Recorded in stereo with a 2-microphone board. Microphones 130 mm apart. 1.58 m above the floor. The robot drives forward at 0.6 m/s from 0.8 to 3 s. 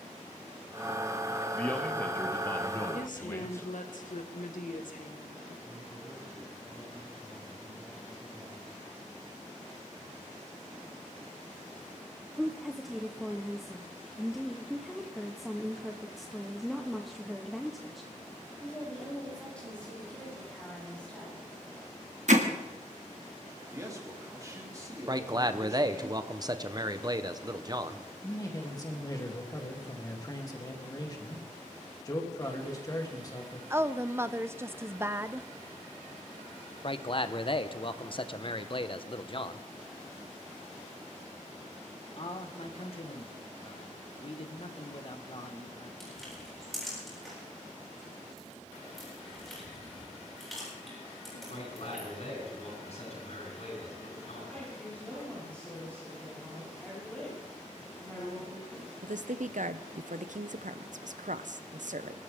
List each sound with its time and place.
1.5 s a man speaking: 10° left (ahead or behind), 2 m; by 3.7 s 20° left (ahead or behind), 1.3 m
2.9 s a woman speaking: 85° left, 1.8 m
5.6 s a man speaking: 5° right (ahead or behind), 8.5 m
12.4 s a woman speaking: centre (ahead or behind), 1.0 m
18.6 s a woman speaking: 10° left (ahead or behind), 9 m
22.3 s hammering: 65° right (ahead or behind), 2 m
23.7 s a man speaking: 25° right (ahead or behind), 3 m
25.1 s a man speaking: 30° right (ahead or behind), 1.0 m
28.2 s a man speaking: 30° left (ahead or behind), 3 m
33.7 s a woman speaking: 20° right (ahead or behind), 0.6 m
36.8 s a man speaking: 40° left (ahead or behind), 0.9 m
42.1 s a man speaking: 45° left (ahead or behind), 1.5 m
46.0 s crushing: centre (ahead or behind), 8 m
51.5 s a man speaking: 55° left (ahead or behind), 9 m
54.5 s a woman speaking: 10° left (ahead or behind), 5 m
59.0 s a woman speaking: 75° right (ahead or behind), 0.8 m